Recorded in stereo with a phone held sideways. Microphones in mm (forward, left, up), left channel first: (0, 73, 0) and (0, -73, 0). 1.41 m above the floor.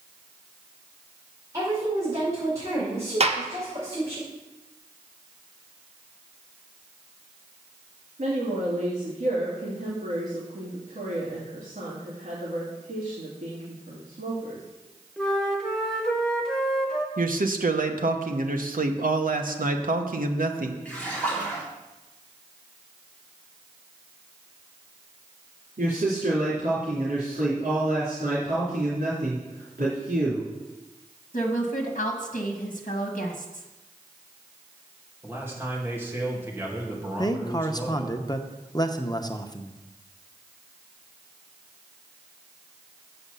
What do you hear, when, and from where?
1.5 s a woman speaking: 20° right (ahead or behind), 5 m
3.2 s a gunshot: 45° right (ahead or behind), 1.0 m
8.2 s a woman speaking: 60° right (ahead or behind), 2.5 m
15.2 s a flute: 5° left (ahead or behind), 1.1 m
17.2 s a man speaking: 70° right (ahead or behind), 1.0 m
20.9 s a splash: 10° left (ahead or behind), 3 m
25.8 s a man speaking: 90° right, 3.5 m
31.3 s a woman speaking: 55° left (ahead or behind), 1.6 m
35.2 s a man speaking: 15° right (ahead or behind), 2.5 m
37.2 s a man speaking: 25° left (ahead or behind), 0.8 m